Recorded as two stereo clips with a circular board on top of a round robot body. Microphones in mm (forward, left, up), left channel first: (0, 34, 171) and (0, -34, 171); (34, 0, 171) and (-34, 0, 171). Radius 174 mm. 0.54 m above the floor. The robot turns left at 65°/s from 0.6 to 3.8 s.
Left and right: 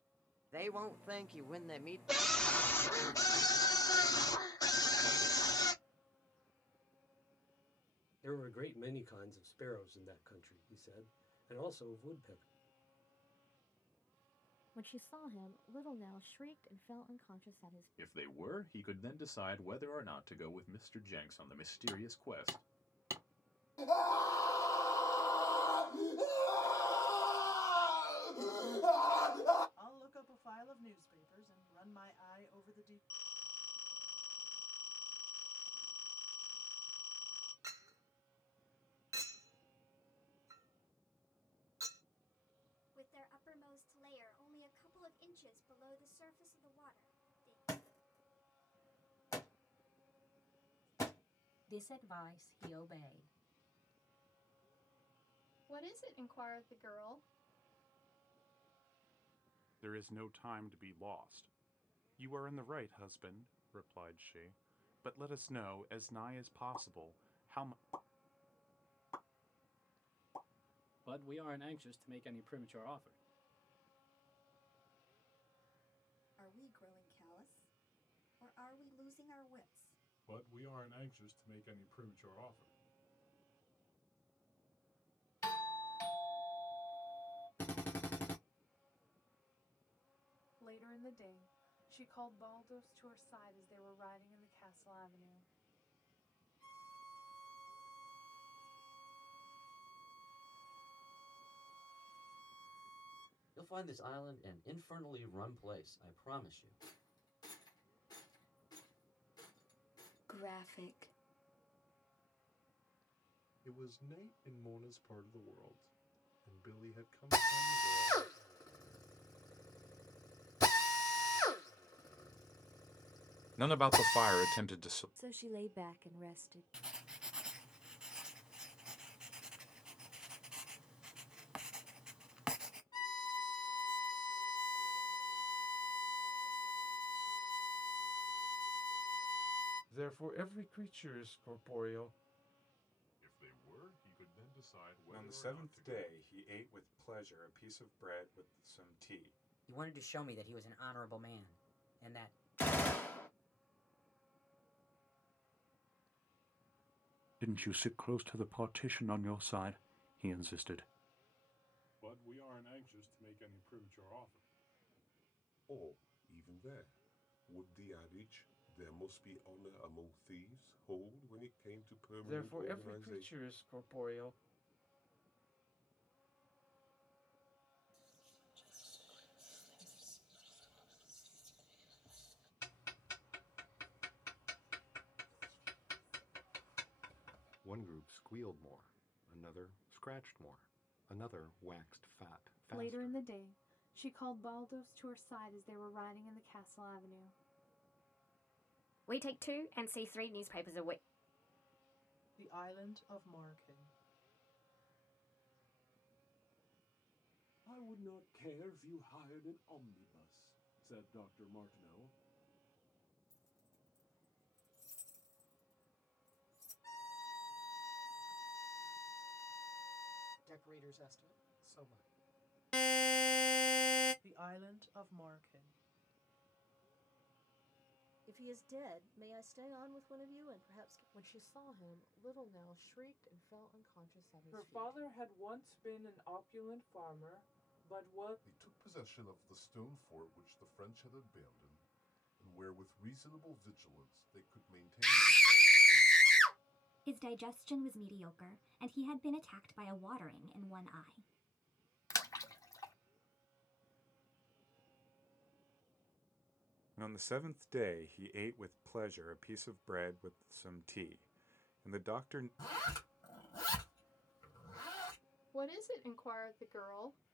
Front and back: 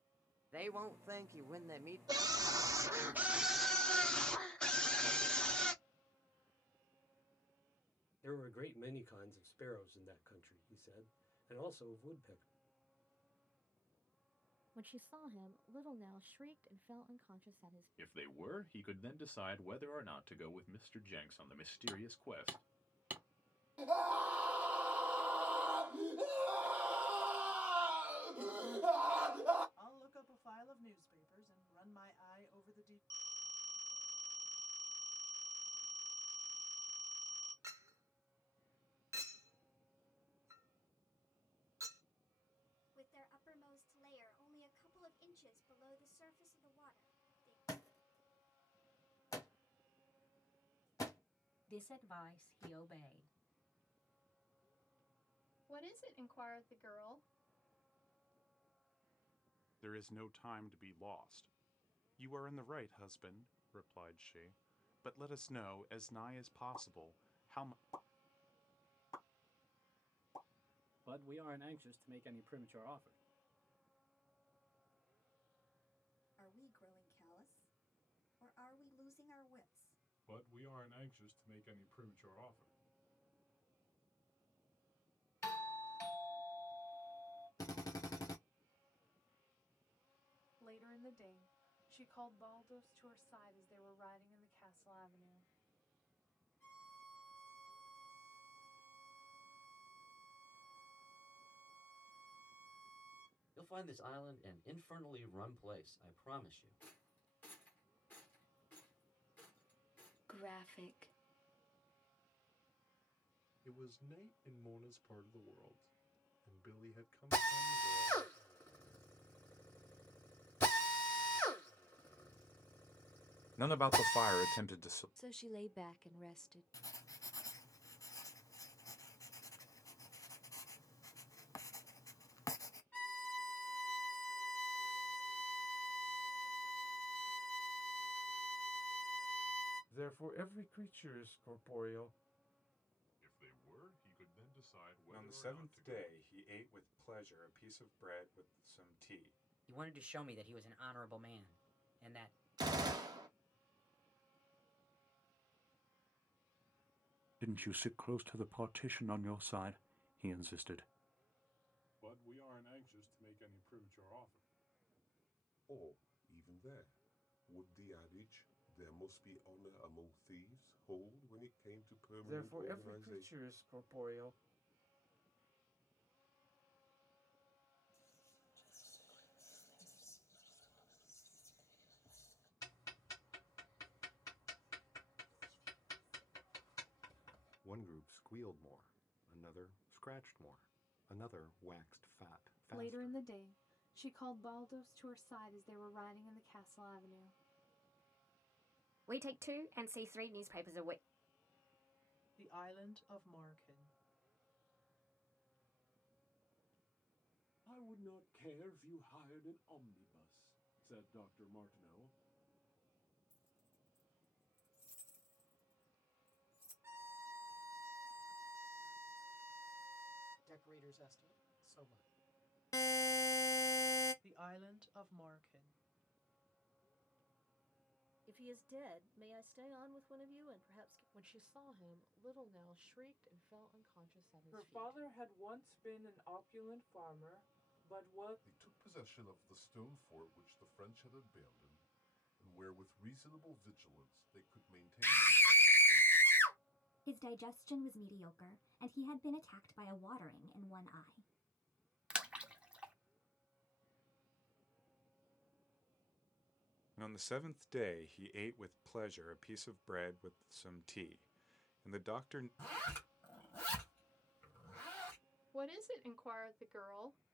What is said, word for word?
They won't thank you when they meet them. There were a great many kinds of sparrows in that country, he said, and also of woodpeckers. When she saw him, Little Nell shrieked and fell unconscious at his feet. If they were, he could then decide whether or not to go with Mister Jenks on the mysterious quest. I'll look up a file of newspapers and run my eye over the deep... With their uppermost layer only a couple of inches below the surface of the water. They... This advice he obeyed. What is it? Inquired the girl. There is no time to be lost. You are in the right, husband, replied she, but let us know, as nigh as possible, how much... But we aren't anxious to make any premature offer. Are we growing callous? Or are we losing our wits? But we aren't anxious to make any premature offer. Later in the day, she called Baldos to her side as they were riding in the Castle Avenue. You'll find this island an infernally rum place, I promise you. Graphic. It was night in Mona's part of the world, and Billy had come upon the girl. None about the fire attempted to... So, so she lay back and rested. Therefore, every creature is corporeal. If they were, he could then decide whether On the seventh day, he ate with pleasure a piece of bread with some tea. He wanted to show me that he was an honorable man, and that... Didn't you sit close to the partition on your side? He insisted. But we aren't anxious to make any premature offer. Or, even there, would the adage, there must be honor among thieves, hold when it came to permanent Therefore, every creature is corporeal. One group squealed more, another scratched more, another waxed fat faster. Later in the day, she called Baldos to her side as they were riding in the Castle Avenue. We take two and see three newspapers a week. The Island of Marken. I would not care if you hired an omnibus, said Doctor Martineau. Decorator's estimate, so much. The Island of Marken. If he is dead, may I stay on with one of you and perhaps... When she saw him, Little Nell shrieked and fell unconscious at his Her feet. Father had once been an opulent farmer, but what... He took possession of the stone fort which the French had abandoned, and where with reasonable vigilance they could maintain themselves against... His digestion was mediocre, and he had been attacked by a watering in one eye. And on the seventh day he ate with pleasure a piece of bread with some tea, and the doctor... What is it? Inquired the girl.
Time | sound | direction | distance
0.5 | a woman speaking | 120° right | 0.8 m
2.1 | a scream | 170° right | 1.4 m
8.2 | a man speaking | 50° left | 1.7 m
14.8 | a woman speaking | 130° left | 0.9 m
18.0 | a man speaking | 65° left | 1.0 m
21.9 | hammering | 120° right | 1.1 m
23.8 | a scream | 110° left | 1.1 m
29.8 | a woman speaking | 45° left | 2.5 m
33.1 | a phone ringing | 40° left | 2 m
37.6 | a clink | 135° right | 1.0 m
43.0 | a woman speaking | 40° left | 3.5 m
47.7 | a thud | 40° left | 1.9 m
51.7 | a woman speaking | 65° left | 2.5 m
55.7 | a woman speaking | 60° left | 3.5 m
59.8 | a man speaking | 60° right | 0.6 m
66.7 | a pop | 40° left | 2.5 m
71.1 | a man speaking | straight behind | 1.1 m
76.4 | a woman speaking | 45° left | 2.5 m
80.3 | a man speaking | 65° left | 2.5 m
85.4 | a doorbell | 45° left | 4 m
87.6 | a drill | 30° left | 1.9 m
90.6 | a woman speaking | 50° left | 3 m
96.6 | a violin | 55° left | 2.5 m
103.6 | a man speaking | 70° left | 2 m
106.8 | a rattle | 65° left | 1.8 m
110.3 | a woman speaking | 70° left | 1.4 m
113.6 | a man speaking | 55° left | 2.5 m
117.3 | a drill | 55° left | 3 m
123.6 | a man speaking | 10° left | 0.9 m
125.2 | a woman speaking | 75° right | 0.8 m
126.7 | writing | 15° right | 0.9 m
132.9 | a violin | 70° left | 1.8 m
139.9 | a man speaking | 20° left | 1.2 m
143.2 | a man speaking | 70° left | 2.5 m
145.1 | a man speaking | 60° left | 3 m
149.7 | a man speaking | 110° left | 1.4 m
152.6 | a gunshot | 155° left | 0.8 m
157.4 | a man speaking | 140° right | 0.7 m
162.0 | a man speaking | 35° left | 3.5 m
165.7 | a man speaking | 40° left | 1.3 m
172.2 | a man speaking | 160° left | 1.5 m
177.9 | whispering | 15° right | 0.9 m
182.6 | ticking | 40° left | 3.5 m
187.6 | a man speaking | 40° left | 0.9 m
192.7 | a woman speaking | 35° left | 3 m
199.1 | a woman speaking | 140° left | 1.0 m
202.4 | a woman speaking | 70° left | 2.5 m
207.7 | a man speaking | 60° left | 1.2 m
213.3 | keys jangling | 50° left | 2 m
216.8 | a violin | 130° left | 0.8 m
220.5 | a man speaking | 40° left | 2.5 m
222.7 | a buzzer | 15° left | 0.8 m
224.2 | a woman speaking | 110° right | 1.2 m
228.3 | a woman speaking | 120° right | 1.0 m
231.1 | a woman speaking | 110° left | 1.4 m
234.5 | a woman speaking | 55° left | 2.5 m
238.4 | a man speaking | 55° left | 3.5 m
245.0 | a scream | 15° left | 1.0 m
247.1 | a woman speaking | 5° left | 1.1 m
252.1 | a splash | 110° left | 1.1 m
257.0 | a man speaking | 95° right | 0.7 m
262.6 | a zipper | 60° left | 3 m
265.5 | a woman speaking | 100° left | 1.3 m